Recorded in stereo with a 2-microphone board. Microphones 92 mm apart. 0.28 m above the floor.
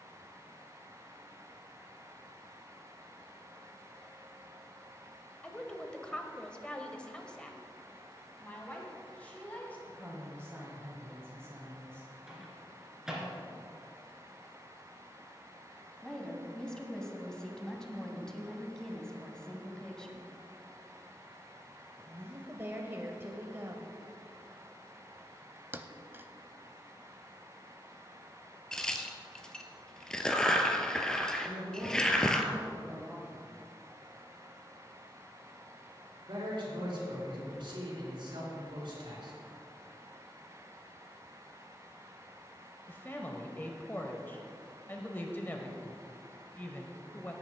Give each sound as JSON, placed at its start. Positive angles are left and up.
{"t": 5.4, "sound": "a woman speaking", "side_deg": 10, "distance_m": 1.0}
{"t": 8.4, "sound": "a woman speaking", "side_deg": 15, "distance_m": 2.5}
{"t": 9.9, "sound": "a woman speaking", "side_deg": -30, "distance_m": 1.9}
{"t": 12.3, "sound": "a microwave", "side_deg": -5, "distance_m": 3.0}
{"t": 16.0, "sound": "a woman speaking", "side_deg": 10, "distance_m": 1.6}
{"t": 22.0, "sound": "a woman speaking", "side_deg": -25, "distance_m": 1.0}
{"t": 25.7, "sound": "a thud", "side_deg": -25, "distance_m": 0.6}
{"t": 28.7, "sound": "a crack", "side_deg": 5, "distance_m": 1.0}
{"t": 31.5, "sound": "a man speaking", "side_deg": -25, "distance_m": 3.0}
{"t": 36.3, "sound": "a man speaking", "side_deg": -65, "distance_m": 4.0}
{"t": 42.9, "sound": "a man speaking", "side_deg": 20, "distance_m": 0.9}